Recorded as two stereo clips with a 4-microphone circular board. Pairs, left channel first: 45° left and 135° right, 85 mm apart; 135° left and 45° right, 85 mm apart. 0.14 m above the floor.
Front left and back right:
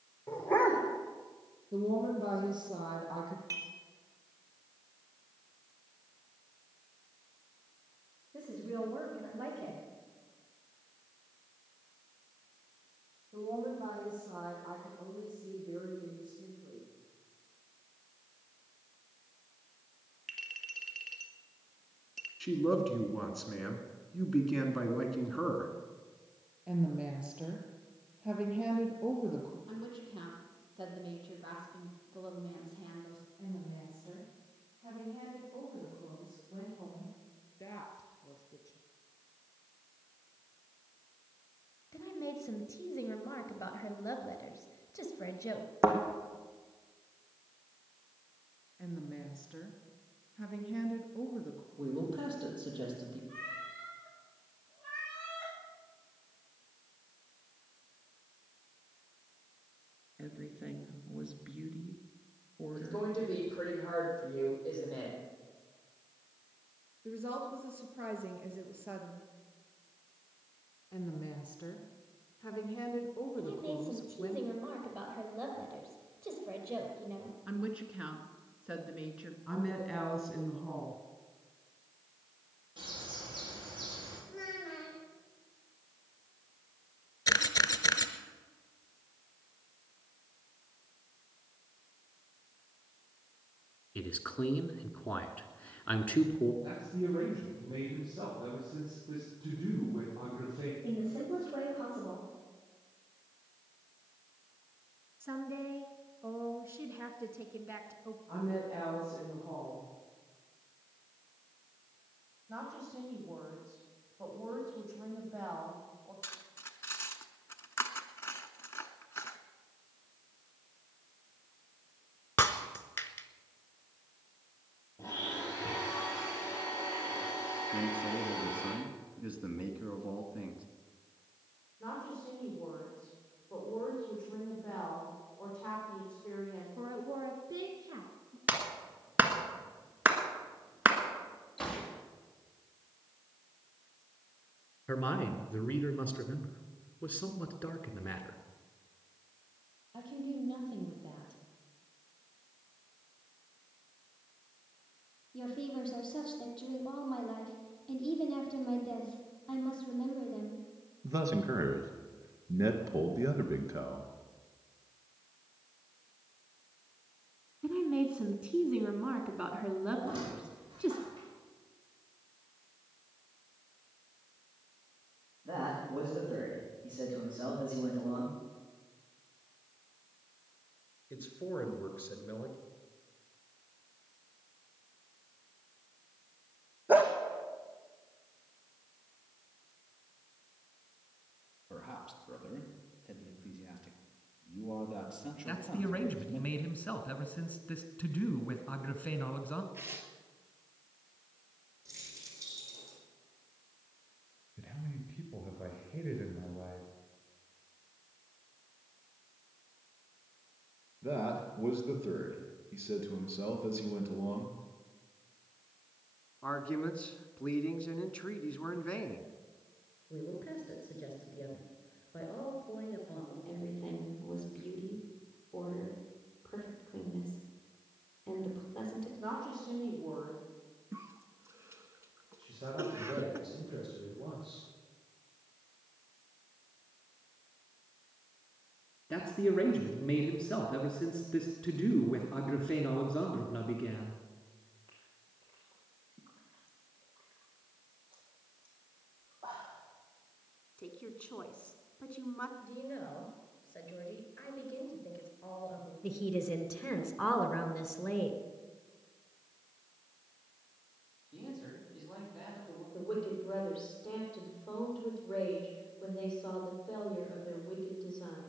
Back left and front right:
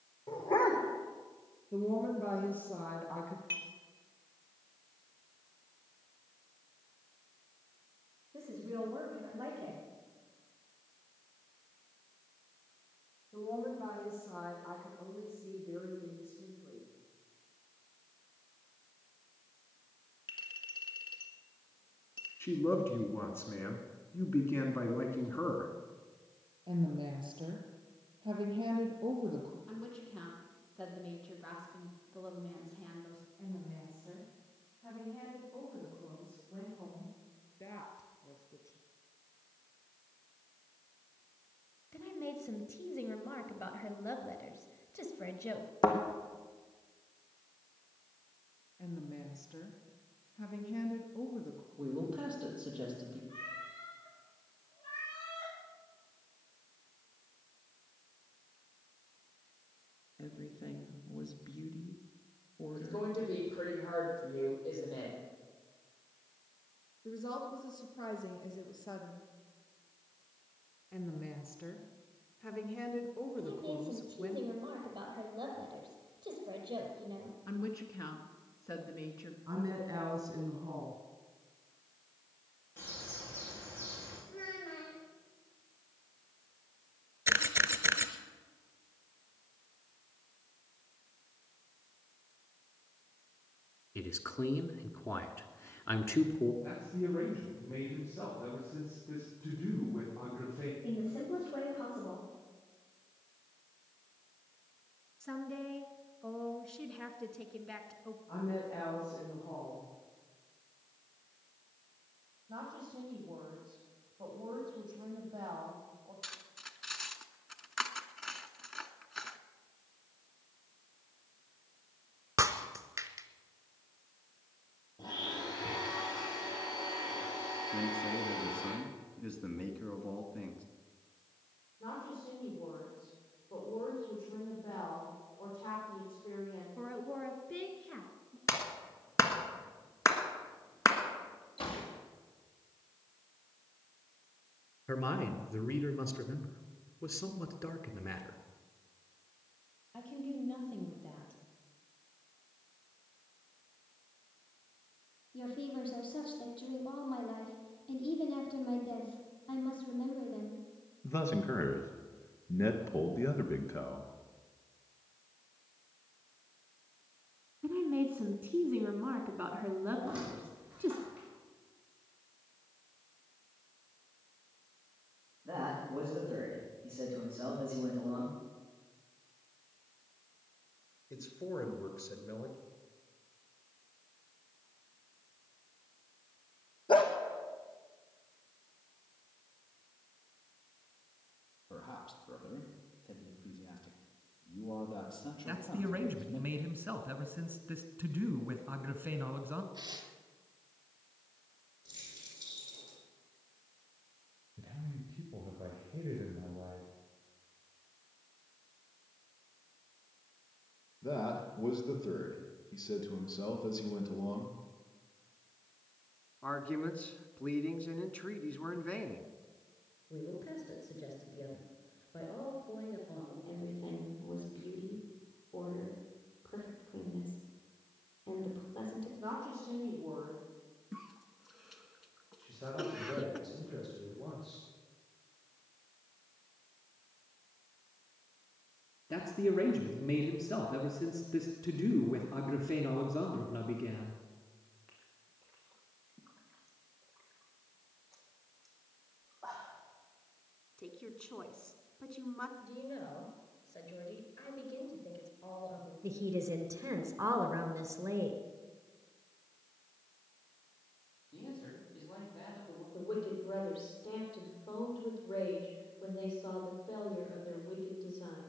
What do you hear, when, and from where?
0.3 s a dog barking: 115° left, 3.5 m
1.7 s a woman speaking: 155° right, 3 m
3.5 s dishes clattering: 100° right, 1.7 m
8.3 s a woman speaking: 105° right, 8 m
13.3 s a woman speaking: 160° right, 7.5 m
20.3 s a clink: 130° left, 1.6 m
22.4 s a man speaking: 135° left, 1.6 m
26.7 s a woman speaking: 60° right, 4 m
29.7 s a woman speaking: 145° right, 4.5 m
33.4 s a woman speaking: 150° right, 7 m
37.6 s a woman speaking: 90° left, 3 m
41.9 s a woman speaking: 90° left, 1.8 m
45.8 s a thud: 165° left, 2.5 m
48.8 s a woman speaking: 135° left, 1.7 m
51.8 s a woman speaking: 120° right, 5 m
53.3 s a cat meowing: 125° left, 7.5 m
60.2 s a woman speaking: 145° left, 1.6 m
62.8 s a woman speaking: 120° left, 6.5 m
67.0 s a woman speaking: 165° left, 2.5 m
70.9 s a woman speaking: 85° left, 1.3 m
73.4 s a woman speaking: 75° right, 4 m
77.5 s a woman speaking: 150° left, 2.0 m
79.5 s a woman speaking: 50° right, 2 m
82.8 s a bird: 160° right, 8.5 m
84.3 s a child speaking: 135° left, 6.5 m
87.3 s a camera shutter: 10° left, 0.8 m
94.0 s a man speaking: 105° left, 1.3 m
96.6 s a man speaking: 165° right, 5.5 m
100.8 s a woman speaking: 165° left, 7.5 m
105.2 s a woman speaking: 150° right, 1.7 m
108.3 s a woman speaking: 160° left, 9 m
112.5 s a woman speaking: 80° right, 6.5 m
116.2 s cutlery clinking: 55° left, 0.8 m
122.4 s breaking glass: 10° right, 0.8 m
125.0 s a blender: 100° left, 6.5 m
127.7 s a man speaking: 170° right, 1.5 m
131.8 s a woman speaking: 120° left, 6.5 m
136.8 s a woman speaking: 145° right, 2.5 m
138.5 s a clap: 165° left, 1.7 m
141.6 s a gunshot: 130° left, 2.5 m
144.9 s a man speaking: 100° left, 1.7 m
149.9 s a woman speaking: 150° right, 4 m
155.3 s a woman speaking: 125° left, 4 m
161.0 s a man speaking: 175° right, 1.8 m
167.6 s a woman speaking: 75° right, 1.3 m
170.0 s a squeak: 120° right, 5.5 m
175.4 s a man speaking: 110° right, 8.5 m
181.1 s a man speaking: 100° left, 2 m
186.9 s a dog barking: 155° left, 2 m
191.7 s a man speaking: 145° left, 3 m
195.5 s a man speaking: 10° right, 1.3 m
199.7 s tearing paper: 75° right, 1.5 m
201.8 s keys jangling: 85° right, 5 m
204.6 s a man speaking: 65° right, 2 m
211.0 s a man speaking: 170° left, 2.5 m
216.4 s a man speaking: 90° left, 1.0 m
220.1 s a woman speaking: 105° left, 2.5 m
223.4 s a woman speaking: 120° left, 4.5 m
229.2 s a woman speaking: 100° right, 7 m
230.9 s a cough: 130° right, 1.2 m
232.4 s a man speaking: 135° right, 4 m
239.1 s a man speaking: 115° left, 1.7 m
244.9 s a gasp: 135° right, 3.5 m
250.8 s a woman speaking: 80° left, 1.3 m
252.6 s a woman speaking: 110° left, 3 m
256.0 s a woman speaking: 45° right, 1.5 m
261.3 s a man speaking: 140° left, 6.5 m
262.9 s a woman speaking: 120° left, 6.5 m